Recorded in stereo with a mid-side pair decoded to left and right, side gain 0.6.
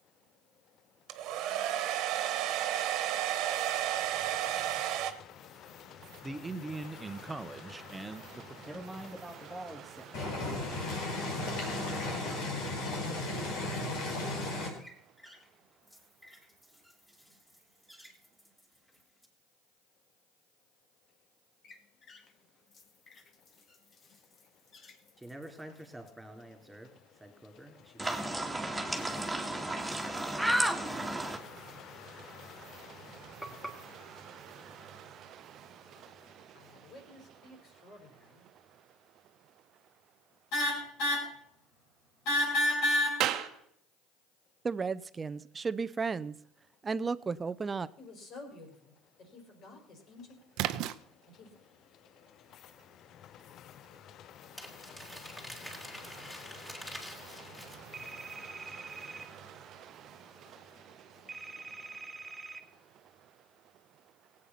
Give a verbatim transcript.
The Indian in college and the... Never mind about the ball, She never signs herself brown, I observed, said Clover. She ah! Witness the extraordinary. The Redskins should be friends and look with open eyes. He was so beautiful that he forgot his ancient...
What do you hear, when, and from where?
1.1 s a hair dryer: 65° right, 1.5 m
6.2 s a man speaking: 15° right, 1.1 m
8.6 s a man speaking: 5° left, 2 m
10.1 s boiling: 70° left, 6 m
14.8 s a squeak: 10° left, 3.5 m
21.6 s a squeak: 40° left, 1.9 m
25.2 s a man speaking: 10° right, 3.5 m
28.0 s frying: 5° right, 2 m
30.4 s a shout: 5° right, 1.4 m
33.4 s frying: 10° left, 3 m
36.5 s a man speaking: 55° left, 5 m
40.5 s a car horn: 70° left, 6 m
43.2 s a clap: 60° right, 1.1 m
44.6 s a woman speaking: 25° right, 0.6 m
48.0 s a woman speaking: 55° left, 5 m
50.6 s a splash: 65° right, 0.8 m
54.6 s crumpling: 5° left, 4 m
57.9 s a phone ringing: 15° right, 1.8 m